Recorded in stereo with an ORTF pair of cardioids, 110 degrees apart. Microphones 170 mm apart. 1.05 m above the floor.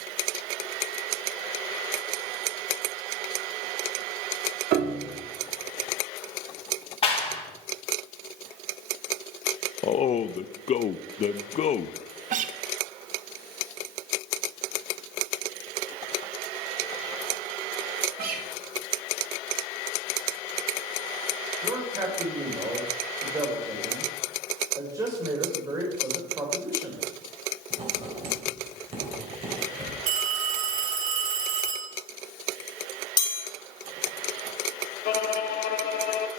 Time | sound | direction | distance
4.7 | a piano | 70° right | 1.2 m
7.0 | a clap | 35° left | 3 m
9.8 | a man speaking | 40° left | 0.6 m
12.3 | a guitar | 50° right | 0.8 m
18.2 | a guitar | 65° right | 2 m
21.6 | a man speaking | 20° right | 3.5 m
27.7 | writing | 35° right | 3.5 m
30.1 | a phone ringing | 50° right | 6 m
33.2 | a chime | 30° left | 4 m
35.0 | a violin | 60° left | 1.0 m